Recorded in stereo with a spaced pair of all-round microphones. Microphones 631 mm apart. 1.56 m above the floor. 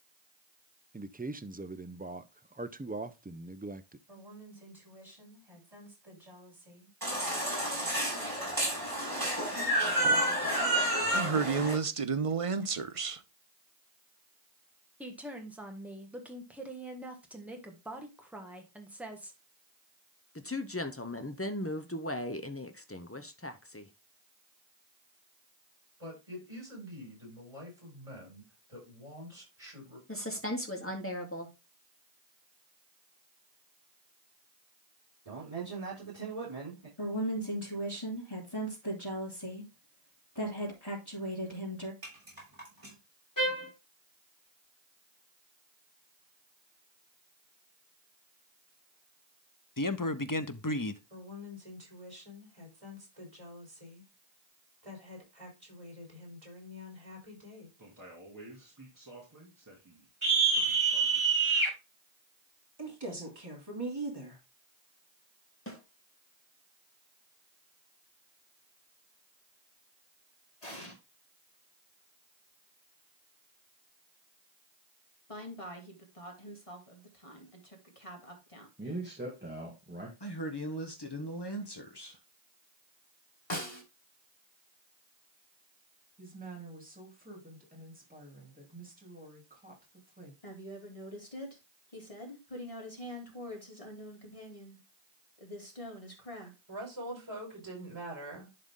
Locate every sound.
0.9 s a man speaking: 15° right (ahead or behind), 0.5 m
4.1 s a woman speaking: 45° right (ahead or behind), 6.5 m
7.0 s a baby crying: 35° right (ahead or behind), 5 m
11.1 s a man speaking: 60° right (ahead or behind), 0.9 m
15.0 s a woman speaking: centre (ahead or behind), 1.7 m
20.4 s a woman speaking: 25° left (ahead or behind), 0.6 m
26.0 s a man speaking: 65° right (ahead or behind), 5.5 m
30.1 s a woman speaking: 20° left (ahead or behind), 2 m
35.2 s a man speaking: 70° right (ahead or behind), 5.5 m
37.0 s a woman speaking: 45° left (ahead or behind), 3 m
42.0 s a rattle: 55° right (ahead or behind), 4 m
43.4 s a trumpet: 30° left (ahead or behind), 1.9 m
49.8 s a man speaking: 35° left (ahead or behind), 0.7 m
51.1 s a woman speaking: 60° right (ahead or behind), 4 m
57.8 s a man speaking: 30° right (ahead or behind), 2.5 m
60.2 s a scream: 50° right (ahead or behind), 6 m
62.8 s a woman speaking: 35° right (ahead or behind), 3 m
65.7 s a snare drum: 20° left (ahead or behind), 2.0 m
70.6 s an explosion: 85° left, 2.5 m
75.3 s a woman speaking: 55° left (ahead or behind), 2.5 m
78.8 s a man speaking: 15° right (ahead or behind), 2 m
80.2 s a man speaking: 40° left (ahead or behind), 1.0 m
83.5 s a snare drum: 40° left (ahead or behind), 2 m
86.2 s a woman speaking: 15° right (ahead or behind), 3 m
90.4 s a woman speaking: 60° left (ahead or behind), 2.5 m
96.7 s a woman speaking: 40° right (ahead or behind), 5.5 m